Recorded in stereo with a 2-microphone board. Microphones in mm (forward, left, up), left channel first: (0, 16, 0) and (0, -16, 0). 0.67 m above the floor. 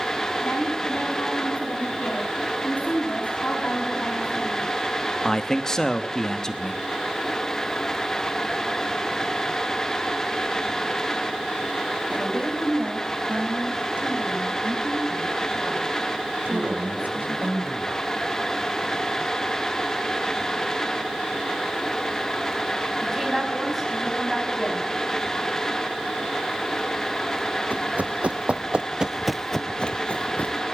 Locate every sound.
0.4 s a woman speaking: 70° left (ahead or behind), 5 m
5.2 s a man speaking: 20° left (ahead or behind), 0.9 m
12.1 s a woman speaking: 55° right (ahead or behind), 4.5 m
16.5 s a man speaking: 80° right, 3 m
23.0 s a woman speaking: 10° right (ahead or behind), 5.5 m
27.7 s running footsteps: 60° right (ahead or behind), 1.6 m; by 30.6 s 60° left (ahead or behind), 1.2 m